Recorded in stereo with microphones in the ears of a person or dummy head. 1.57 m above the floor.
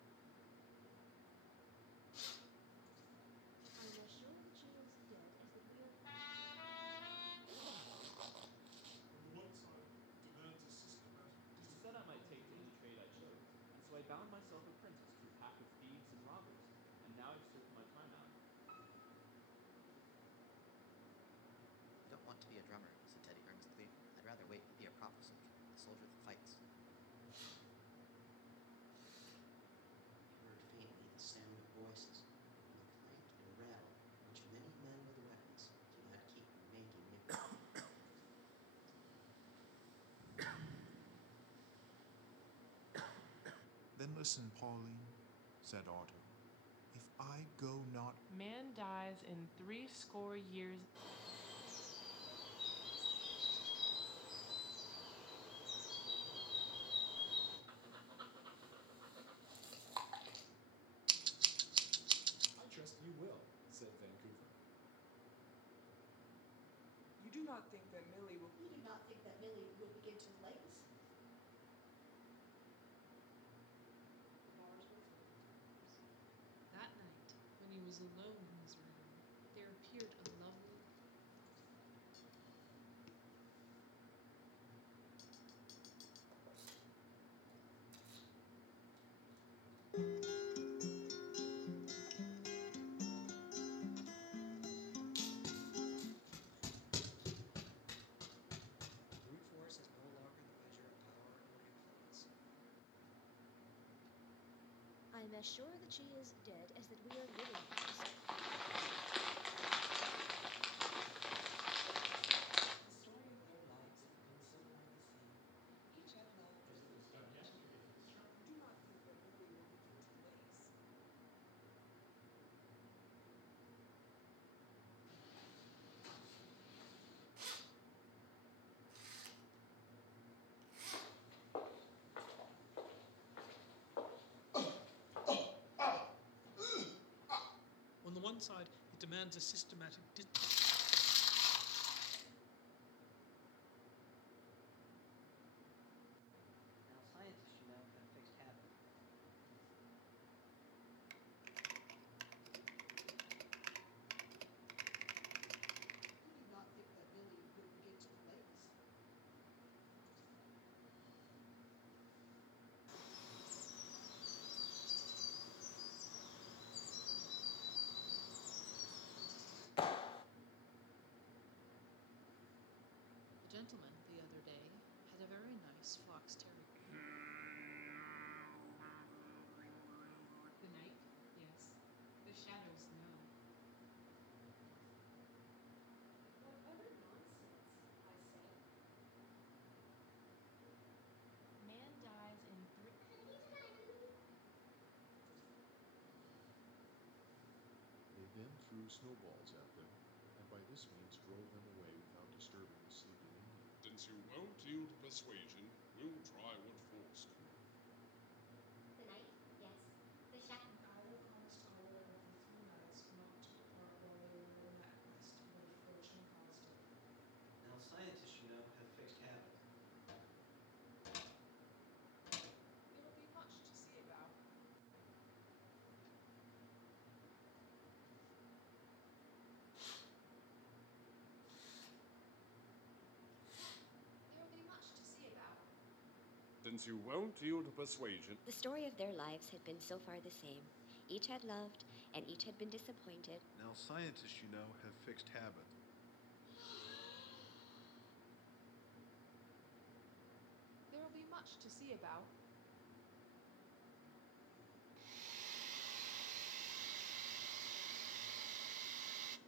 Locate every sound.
2.1 s keys jangling: 85° left, 4 m; by 4.1 s 70° left (ahead or behind), 6 m
3.8 s a woman speaking: 70° right (ahead or behind), 0.9 m
6.0 s a trumpet: 25° left (ahead or behind), 4.5 m
7.5 s a zipper: 30° right (ahead or behind), 0.9 m
9.1 s a man speaking: 65° right (ahead or behind), 4 m
11.7 s a man speaking: 45° right (ahead or behind), 1.1 m
18.7 s a piano: 45° right (ahead or behind), 1.8 m
22.1 s a man speaking: 60° left (ahead or behind), 1.2 m
27.3 s keys jangling: 50° right (ahead or behind), 9 m
30.3 s a man speaking: 60° right (ahead or behind), 4 m
37.3 s a cough: 60° right (ahead or behind), 0.7 m
44.0 s a man speaking: 80° right, 0.6 m
48.3 s a woman speaking: centre (ahead or behind), 0.9 m
51.0 s a bird: centre (ahead or behind), 5 m
57.7 s breathing: 20° right (ahead or behind), 1.4 m
61.1 s scissors: 25° right (ahead or behind), 0.6 m
62.6 s a man speaking: 50° right (ahead or behind), 1.5 m
67.2 s a woman speaking: 15° left (ahead or behind), 2 m
68.6 s a woman speaking: 30° right (ahead or behind), 4 m
74.5 s a woman speaking: 85° right, 4 m
76.7 s a woman speaking: 60° right (ahead or behind), 1.5 m
79.8 s tapping: 70° left (ahead or behind), 1.2 m
86.3 s keys jangling: 50° right (ahead or behind), 2.5 m
89.9 s a guitar: 35° left (ahead or behind), 0.7 m
95.2 s tape being pulled: 20° left (ahead or behind), 4 m
99.2 s a man speaking: 40° left (ahead or behind), 1.7 m
105.1 s a woman speaking: 20° left (ahead or behind), 0.7 m
107.1 s a rattle: centre (ahead or behind), 1.3 m
112.8 s a woman speaking: 45° left (ahead or behind), 8.5 m
116.6 s a man speaking: 45° right (ahead or behind), 7 m
118.3 s a woman speaking: 45° left (ahead or behind), 3 m
125.1 s footsteps: 60° left (ahead or behind), 4.5 m; by 127.3 s 70° left (ahead or behind), 5.5 m
127.4 s keys jangling: 45° right (ahead or behind), 1.7 m
130.9 s footsteps: 30° left (ahead or behind), 5 m; by 135.3 s 55° left (ahead or behind), 6.5 m
134.5 s a shout: 20° left (ahead or behind), 4 m
138.0 s a man speaking: 60° left (ahead or behind), 1.1 m
140.3 s crumpling: 35° left (ahead or behind), 3 m
146.8 s a man speaking: 15° right (ahead or behind), 1.6 m
151.1 s typing on a keyboard: 80° right, 0.6 m
156.2 s a woman speaking: 80° left, 4 m
162.9 s a bird: 65° left (ahead or behind), 1.9 m
169.8 s a clap: 25° left (ahead or behind), 0.6 m
173.4 s a woman speaking: 85° right, 0.8 m
176.8 s singing: 55° right (ahead or behind), 1.0 m
180.6 s a woman speaking: 60° left (ahead or behind), 5 m
186.4 s a woman speaking: 35° right (ahead or behind), 7 m
191.6 s a woman speaking: 15° left (ahead or behind), 2.5 m
193.0 s singing: 50° left (ahead or behind), 8 m
198.2 s a man speaking: 25° right (ahead or behind), 0.8 m
203.8 s a man speaking: 40° left (ahead or behind), 1.9 m
209.0 s a woman speaking: 15° left (ahead or behind), 6.5 m
210.7 s a woman speaking: 85° right, 7.5 m
217.6 s a man speaking: 80° right, 7 m
220.1 s a cupboard door: 75° left (ahead or behind), 4 m
222.9 s a woman speaking: 50° left (ahead or behind), 3.5 m
229.7 s keys jangling: 35° left (ahead or behind), 3.5 m
234.3 s a woman speaking: 80° right, 7 m
236.6 s a man speaking: 10° right (ahead or behind), 0.5 m
238.5 s a woman speaking: 5° left (ahead or behind), 0.6 m
243.5 s a man speaking: 55° left (ahead or behind), 0.8 m
246.4 s a gasp: 50° left (ahead or behind), 4 m
250.9 s a woman speaking: 70° right (ahead or behind), 0.6 m
255.0 s a hair dryer: 40° right (ahead or behind), 0.7 m